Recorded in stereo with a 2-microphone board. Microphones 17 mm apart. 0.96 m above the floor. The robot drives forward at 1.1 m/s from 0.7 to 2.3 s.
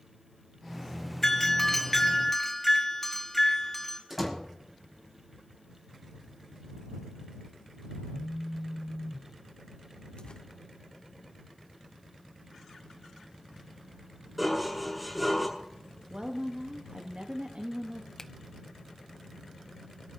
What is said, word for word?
Well, my love, I've never met anyone like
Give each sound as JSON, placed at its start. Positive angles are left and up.
{"t": 1.2, "sound": "a doorbell", "side_deg": 20, "distance_m": 1.3}
{"t": 4.1, "sound": "a door slam", "side_deg": -10, "distance_m": 5.5}
{"t": 8.1, "sound": "a phone buzzing", "side_deg": 20, "distance_m": 1.4}
{"t": 10.2, "sound": "tearing paper", "side_deg": 80, "distance_m": 1.6}
{"t": 14.4, "sound": "dishes clattering", "side_deg": 0, "distance_m": 8.0}
{"t": 16.1, "sound": "a woman speaking", "side_deg": -70, "distance_m": 1.2}
{"t": 18.2, "sound": "a finger snap", "side_deg": 30, "distance_m": 0.6}